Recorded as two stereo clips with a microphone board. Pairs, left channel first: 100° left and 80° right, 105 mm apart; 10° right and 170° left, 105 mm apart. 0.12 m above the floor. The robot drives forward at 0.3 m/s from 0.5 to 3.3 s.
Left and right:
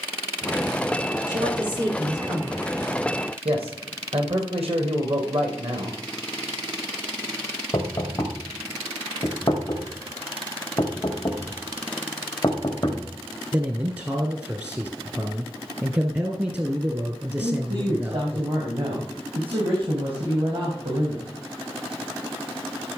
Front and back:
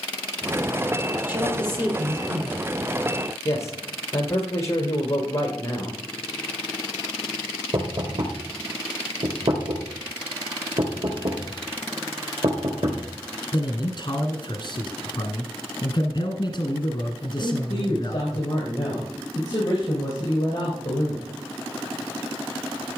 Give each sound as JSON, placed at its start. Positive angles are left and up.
{"t": 1.3, "sound": "a woman speaking", "azimuth_deg": -120, "distance_m": 4.5}
{"t": 3.5, "sound": "a man speaking", "azimuth_deg": -70, "distance_m": 3.0}
{"t": 7.7, "sound": "knocking", "azimuth_deg": 160, "distance_m": 3.0}
{"t": 13.5, "sound": "a man speaking", "azimuth_deg": -30, "distance_m": 1.5}
{"t": 17.4, "sound": "a man speaking", "azimuth_deg": -60, "distance_m": 3.5}